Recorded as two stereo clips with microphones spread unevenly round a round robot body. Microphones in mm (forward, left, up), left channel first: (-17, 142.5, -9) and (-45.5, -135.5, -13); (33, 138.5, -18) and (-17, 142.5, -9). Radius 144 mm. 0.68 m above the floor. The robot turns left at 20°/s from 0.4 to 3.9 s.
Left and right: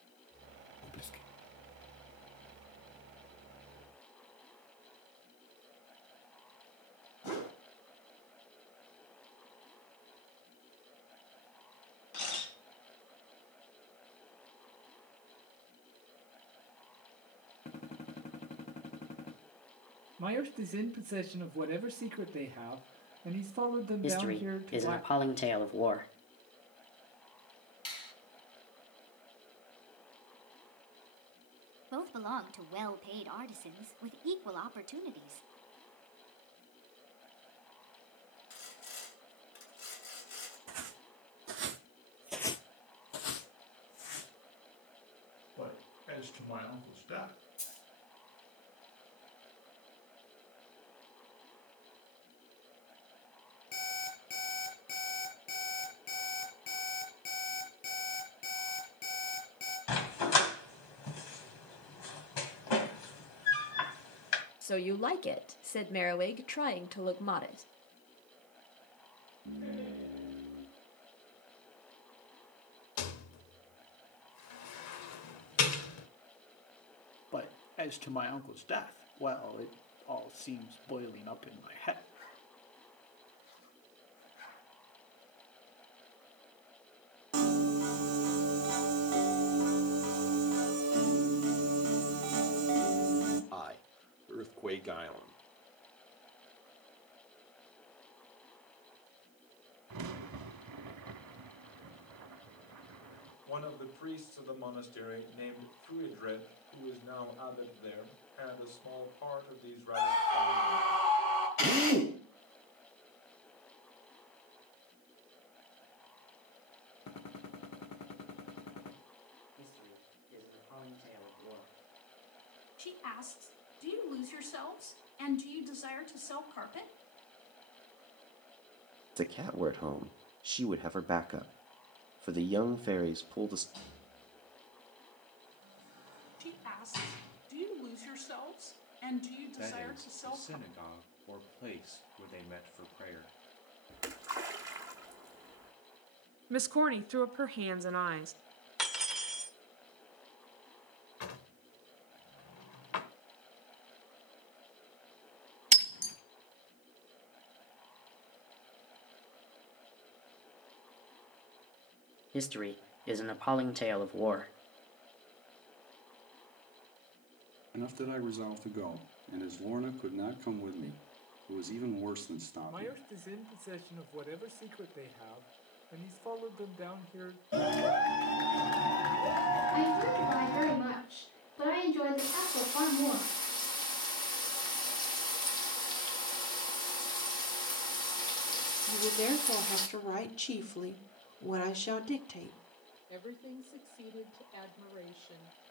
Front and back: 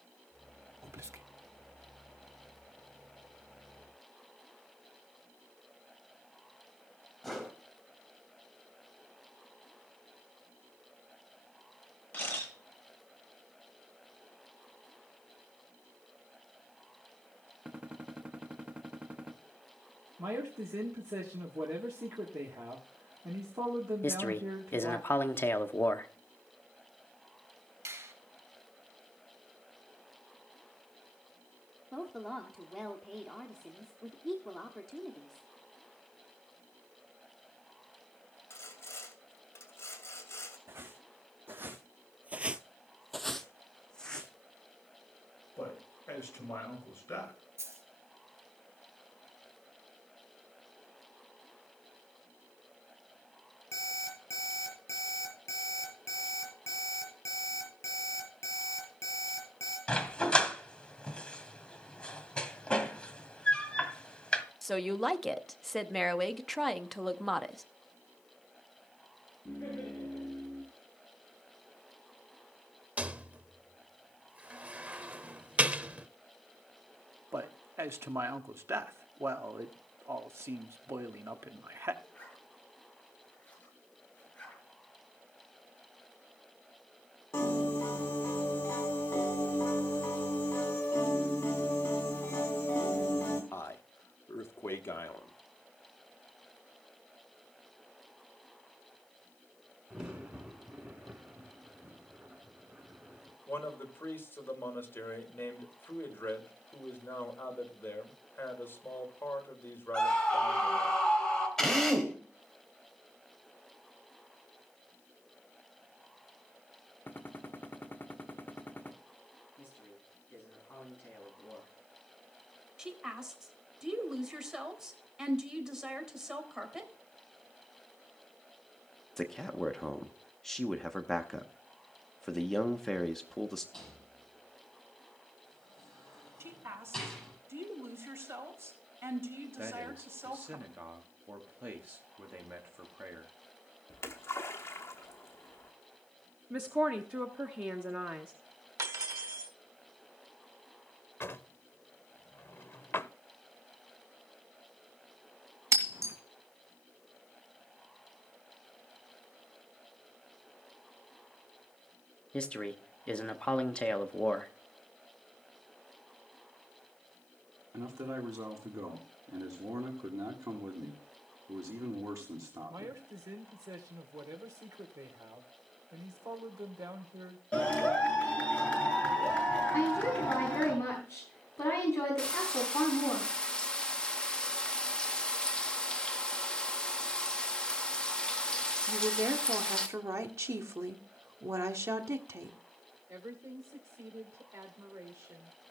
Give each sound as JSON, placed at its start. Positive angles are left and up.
{"t": 0.8, "sound": "whispering", "azimuth_deg": 150, "distance_m": 1.3}
{"t": 7.2, "sound": "a whoosh", "azimuth_deg": 80, "distance_m": 4.0}
{"t": 12.1, "sound": "a camera shutter", "azimuth_deg": 50, "distance_m": 10.0}
{"t": 17.6, "sound": "a gunshot", "azimuth_deg": 120, "distance_m": 1.1}
{"t": 20.2, "sound": "a man speaking", "azimuth_deg": -150, "distance_m": 1.3}
{"t": 24.0, "sound": "a man speaking", "azimuth_deg": 15, "distance_m": 0.9}
{"t": 27.9, "sound": "a finger snap", "azimuth_deg": 155, "distance_m": 3.0}
{"t": 31.9, "sound": "a woman speaking", "azimuth_deg": -90, "distance_m": 0.9}
{"t": 38.5, "sound": "sawing", "azimuth_deg": 30, "distance_m": 3.0}
{"t": 40.7, "sound": "footsteps", "azimuth_deg": -130, "distance_m": 2.5}
{"t": 45.6, "sound": "a man speaking", "azimuth_deg": 30, "distance_m": 8.0}
{"t": 47.6, "sound": "a dropped coin", "azimuth_deg": 150, "distance_m": 3.0}
{"t": 53.7, "sound": "an alarm clock", "azimuth_deg": 20, "distance_m": 5.5}
{"t": 59.9, "sound": "a dog barking", "azimuth_deg": 70, "distance_m": 2.0}
{"t": 64.6, "sound": "a woman speaking", "azimuth_deg": 65, "distance_m": 0.8}
{"t": 69.5, "sound": "laughter", "azimuth_deg": 30, "distance_m": 8.0}
{"t": 73.0, "sound": "a rattle", "azimuth_deg": 115, "distance_m": 0.7}
{"t": 77.3, "sound": "a man speaking", "azimuth_deg": 145, "distance_m": 1.3}
{"t": 82.0, "sound": "a zipper", "azimuth_deg": 55, "distance_m": 7.0}
{"t": 87.3, "sound": "a piano", "azimuth_deg": -55, "distance_m": 1.0}
{"t": 93.5, "sound": "a man speaking", "azimuth_deg": -5, "distance_m": 1.2}
{"t": 99.9, "sound": "a crack", "azimuth_deg": -115, "distance_m": 1.0}
{"t": 103.5, "sound": "a man speaking", "azimuth_deg": 40, "distance_m": 3.0}
{"t": 109.9, "sound": "a scream", "azimuth_deg": 70, "distance_m": 7.5}
{"t": 111.6, "sound": "a drill", "azimuth_deg": 80, "distance_m": 3.5}
{"t": 117.1, "sound": "a gunshot", "azimuth_deg": 40, "distance_m": 1.2}
{"t": 119.6, "sound": "a man speaking", "azimuth_deg": 45, "distance_m": 5.5}
{"t": 122.8, "sound": "a woman speaking", "azimuth_deg": 95, "distance_m": 4.0}
{"t": 129.2, "sound": "a man speaking", "azimuth_deg": -55, "distance_m": 0.6}
{"t": 133.7, "sound": "a rattle", "azimuth_deg": 75, "distance_m": 6.5}
{"t": 136.4, "sound": "a woman speaking", "azimuth_deg": 140, "distance_m": 4.5}
{"t": 139.6, "sound": "a man speaking", "azimuth_deg": 135, "distance_m": 1.3}
{"t": 143.9, "sound": "a splash", "azimuth_deg": -20, "distance_m": 1.0}
{"t": 146.5, "sound": "a woman speaking", "azimuth_deg": -110, "distance_m": 0.6}
{"t": 148.8, "sound": "cutlery clinking", "azimuth_deg": 175, "distance_m": 1.3}
{"t": 151.2, "sound": "a drawer", "azimuth_deg": 45, "distance_m": 0.8}
{"t": 155.7, "sound": "breaking glass", "azimuth_deg": -160, "distance_m": 1.9}
{"t": 162.3, "sound": "a man speaking", "azimuth_deg": -5, "distance_m": 0.8}
{"t": 167.7, "sound": "a man speaking", "azimuth_deg": -150, "distance_m": 1.8}
{"t": 172.7, "sound": "a man speaking", "azimuth_deg": -175, "distance_m": 1.9}
{"t": 177.5, "sound": "a clap", "azimuth_deg": 60, "distance_m": 8.0}
{"t": 179.7, "sound": "a woman speaking", "azimuth_deg": 35, "distance_m": 5.5}
{"t": 182.2, "sound": "frying", "azimuth_deg": 25, "distance_m": 1.2}
{"t": 188.9, "sound": "a woman speaking", "azimuth_deg": 150, "distance_m": 1.4}
{"t": 193.1, "sound": "a woman speaking", "azimuth_deg": 155, "distance_m": 1.9}